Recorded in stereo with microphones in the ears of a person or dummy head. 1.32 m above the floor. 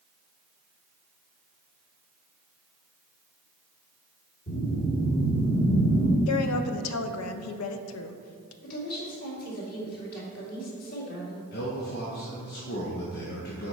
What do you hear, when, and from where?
4.5 s a whoosh: 60° left (ahead or behind), 2.5 m
6.3 s a woman speaking: 80° left, 0.6 m
8.6 s a woman speaking: 55° left (ahead or behind), 2 m
11.5 s a man speaking: 50° left (ahead or behind), 0.9 m